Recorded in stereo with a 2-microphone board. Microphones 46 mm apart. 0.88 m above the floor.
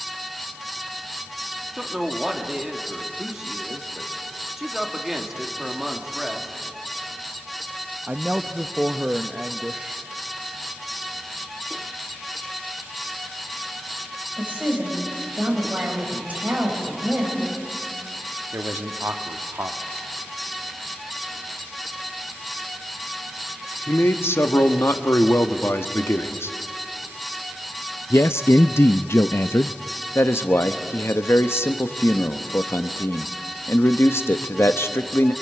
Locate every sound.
1.8 s a woman speaking: 5° right (ahead or behind), 2 m
8.1 s a man speaking: 20° right (ahead or behind), 0.7 m
14.4 s a woman speaking: 35° right (ahead or behind), 5.5 m
18.5 s a man speaking: 70° right (ahead or behind), 1.8 m
23.9 s a man speaking: 65° left (ahead or behind), 1.2 m
28.1 s a man speaking: 65° left (ahead or behind), 0.5 m
30.1 s a man speaking: 60° left (ahead or behind), 1.0 m